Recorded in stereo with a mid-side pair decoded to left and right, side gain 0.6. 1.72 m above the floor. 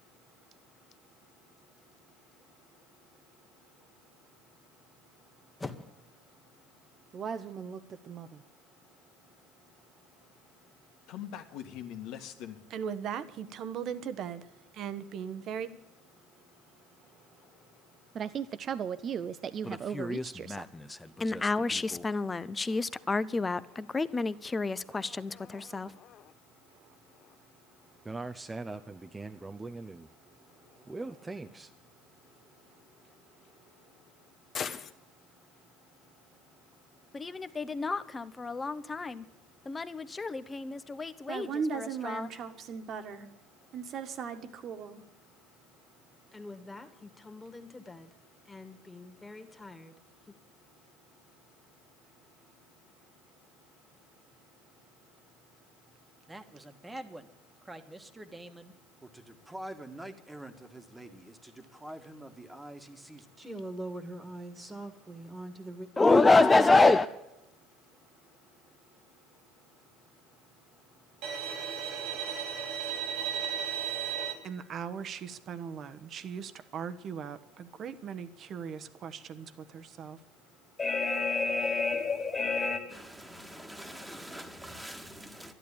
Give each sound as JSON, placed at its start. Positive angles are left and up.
{"t": 5.6, "sound": "a whoosh", "azimuth_deg": 15, "distance_m": 1.6}
{"t": 7.1, "sound": "a woman speaking", "azimuth_deg": -45, "distance_m": 0.9}
{"t": 11.1, "sound": "a man speaking", "azimuth_deg": 70, "distance_m": 1.9}
{"t": 12.7, "sound": "a woman speaking", "azimuth_deg": -55, "distance_m": 1.2}
{"t": 18.1, "sound": "a woman speaking", "azimuth_deg": -40, "distance_m": 0.6}
{"t": 19.6, "sound": "a man speaking", "azimuth_deg": 10, "distance_m": 0.8}
{"t": 21.2, "sound": "a woman speaking", "azimuth_deg": 20, "distance_m": 0.7}
{"t": 28.1, "sound": "a man speaking", "azimuth_deg": -15, "distance_m": 0.7}
{"t": 34.5, "sound": "a gunshot", "azimuth_deg": 40, "distance_m": 1.2}
{"t": 37.1, "sound": "a woman speaking", "azimuth_deg": 20, "distance_m": 1.1}
{"t": 41.3, "sound": "a woman speaking", "azimuth_deg": -50, "distance_m": 1.8}
{"t": 46.3, "sound": "a woman speaking", "azimuth_deg": 10, "distance_m": 2.0}
{"t": 56.3, "sound": "a man speaking", "azimuth_deg": -15, "distance_m": 1.6}
{"t": 59.0, "sound": "a man speaking", "azimuth_deg": -10, "distance_m": 1.7}
{"t": 63.4, "sound": "a woman speaking", "azimuth_deg": -20, "distance_m": 1.8}
{"t": 66.0, "sound": "a shout", "azimuth_deg": 15, "distance_m": 0.7}
{"t": 71.2, "sound": "a violin", "azimuth_deg": -70, "distance_m": 2.5}
{"t": 74.4, "sound": "a woman speaking", "azimuth_deg": -50, "distance_m": 1.2}
{"t": 80.8, "sound": "an alarm", "azimuth_deg": 20, "distance_m": 2.5}
{"t": 82.9, "sound": "breathing", "azimuth_deg": -5, "distance_m": 1.7}